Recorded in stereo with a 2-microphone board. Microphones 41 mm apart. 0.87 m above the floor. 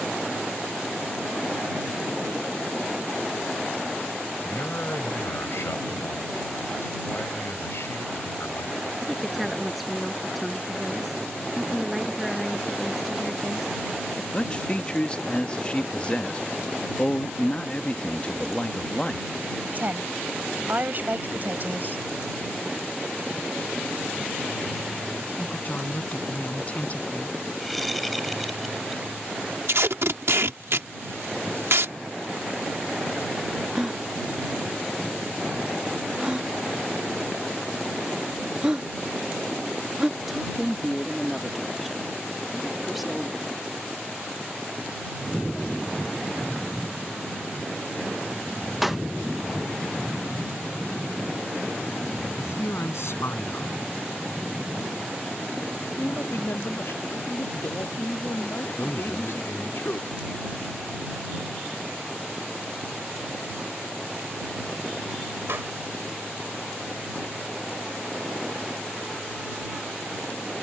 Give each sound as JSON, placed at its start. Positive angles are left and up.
{"t": 4.4, "sound": "a man speaking", "side_deg": 75}
{"t": 9.0, "sound": "a woman speaking", "side_deg": 0}
{"t": 14.3, "sound": "a man speaking", "side_deg": 25}
{"t": 19.8, "sound": "a woman speaking", "side_deg": -45}
{"t": 25.4, "sound": "a woman speaking", "side_deg": 30}
{"t": 27.6, "sound": "a whoosh", "side_deg": 0}
{"t": 29.7, "sound": "tape being pulled", "side_deg": -70}
{"t": 33.8, "sound": "a gasp", "side_deg": -20}
{"t": 40.2, "sound": "a woman speaking", "side_deg": 0}
{"t": 48.8, "sound": "a pop", "side_deg": -5}
{"t": 52.4, "sound": "a man speaking", "side_deg": 75}
{"t": 56.0, "sound": "a man speaking", "side_deg": 65}
{"t": 58.6, "sound": "a man speaking", "side_deg": 75}
{"t": 65.5, "sound": "a pop", "side_deg": -65}